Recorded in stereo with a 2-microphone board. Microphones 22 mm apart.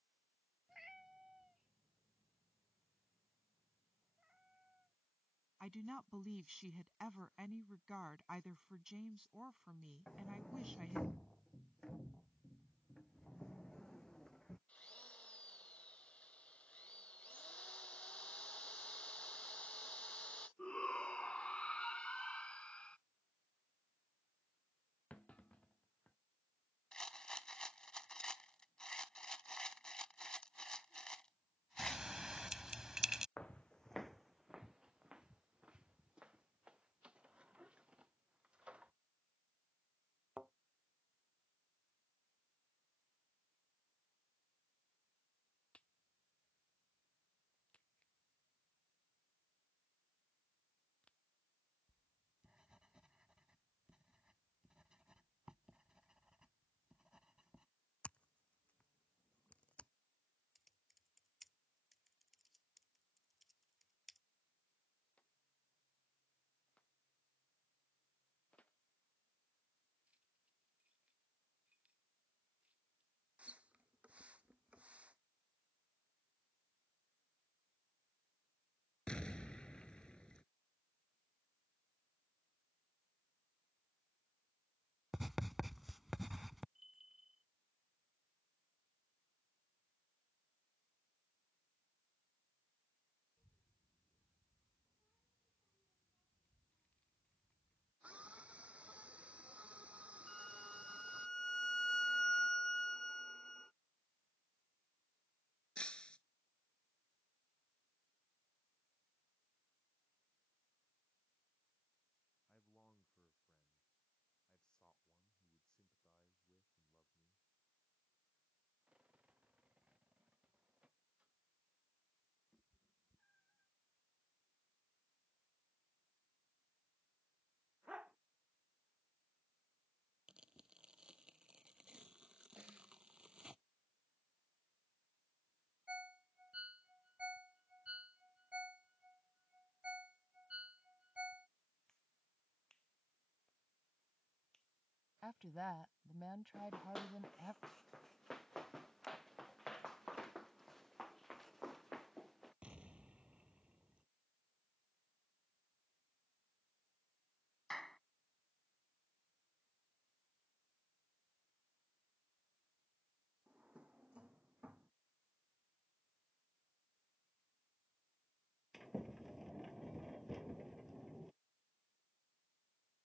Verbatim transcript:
I do not believe she had ever any regard either for James or for me, and I wish I had. I have longed for a friend. I have sought one who would sympathize with and love me. After that, the man tried harder than ever.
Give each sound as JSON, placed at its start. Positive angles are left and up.
{"t": 0.7, "sound": "a cat meowing", "side_deg": -10}
{"t": 5.6, "sound": "a woman speaking", "side_deg": -25}
{"t": 10.1, "sound": "a sliding door", "side_deg": 30}
{"t": 14.7, "sound": "a drill", "side_deg": 75}
{"t": 20.6, "sound": "a shout", "side_deg": 60}
{"t": 25.1, "sound": "a clunk", "side_deg": 85}
{"t": 26.9, "sound": "a rattle", "side_deg": 40}
{"t": 31.8, "sound": "a bell", "side_deg": -30}
{"t": 33.4, "sound": "footsteps", "side_deg": 70}
{"t": 40.4, "sound": "a thud", "side_deg": -45}
{"t": 45.7, "sound": "a crack", "side_deg": 70}
{"t": 51.9, "sound": "writing", "side_deg": -45}
{"t": 58.0, "sound": "scissors", "side_deg": 75}
{"t": 60.5, "sound": "typing on a keyboard", "side_deg": 5}
{"t": 65.2, "sound": "a drawer", "side_deg": 75}
{"t": 70.1, "sound": "keys jangling", "side_deg": -85}
{"t": 73.4, "sound": "a splash", "side_deg": -85}
{"t": 79.1, "sound": "an explosion", "side_deg": 50}
{"t": 85.1, "sound": "writing", "side_deg": -5}
{"t": 86.8, "sound": "a bell", "side_deg": -20}
{"t": 93.4, "sound": "a child speaking", "side_deg": 90}
{"t": 98.0, "sound": "a scream", "side_deg": -85}
{"t": 100.3, "sound": "a violin", "side_deg": 30}
{"t": 105.8, "sound": "breaking glass", "side_deg": 55}
{"t": 112.5, "sound": "a man speaking", "side_deg": 40}
{"t": 118.9, "sound": "a rattle", "side_deg": -75}
{"t": 122.5, "sound": "a cat meowing", "side_deg": 85}
{"t": 127.9, "sound": "a dog barking", "side_deg": -55}
{"t": 130.3, "sound": "tearing paper", "side_deg": -45}
{"t": 132.6, "sound": "a snare drum", "side_deg": -60}
{"t": 135.9, "sound": "a ringtone", "side_deg": -70}
{"t": 141.9, "sound": "a finger snap", "side_deg": 35}
{"t": 145.2, "sound": "a woman speaking", "side_deg": -5}
{"t": 146.5, "sound": "running footsteps", "side_deg": 15}
{"t": 152.6, "sound": "an explosion", "side_deg": -65}
{"t": 157.7, "sound": "a clap", "side_deg": 20}
{"t": 163.5, "sound": "a drawer", "side_deg": -70}
{"t": 168.7, "sound": "a sliding door", "side_deg": -10}